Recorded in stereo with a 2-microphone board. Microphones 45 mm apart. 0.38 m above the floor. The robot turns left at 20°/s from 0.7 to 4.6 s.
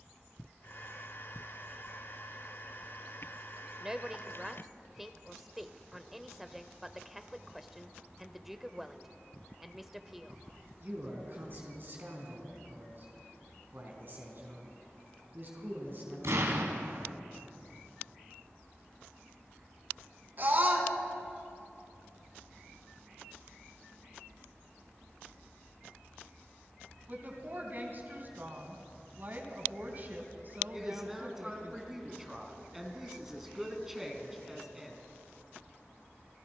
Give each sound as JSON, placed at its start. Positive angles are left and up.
{"t": 3.8, "sound": "a woman speaking", "side_deg": -15, "distance_m": 1.1}
{"t": 10.8, "sound": "a man speaking", "side_deg": -45, "distance_m": 4.5}
{"t": 16.2, "sound": "an explosion", "side_deg": -70, "distance_m": 2.5}
{"t": 20.4, "sound": "a scream", "side_deg": -45, "distance_m": 3.0}
{"t": 27.1, "sound": "a woman speaking", "side_deg": -45, "distance_m": 3.0}
{"t": 30.7, "sound": "a woman speaking", "side_deg": -10, "distance_m": 3.0}